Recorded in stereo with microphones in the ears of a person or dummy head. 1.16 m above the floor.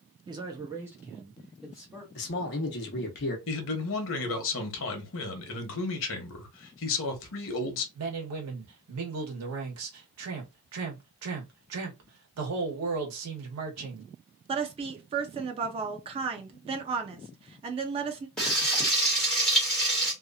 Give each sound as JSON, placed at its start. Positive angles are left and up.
{"t": 0.3, "sound": "a man speaking", "side_deg": -20, "distance_m": 0.6}
{"t": 2.1, "sound": "a man speaking", "side_deg": 50, "distance_m": 0.9}
{"t": 3.5, "sound": "a man speaking", "side_deg": 60, "distance_m": 0.9}
{"t": 8.0, "sound": "a man speaking", "side_deg": -80, "distance_m": 1.3}
{"t": 14.5, "sound": "a woman speaking", "side_deg": -25, "distance_m": 0.6}
{"t": 18.4, "sound": "frying", "side_deg": 5, "distance_m": 1.3}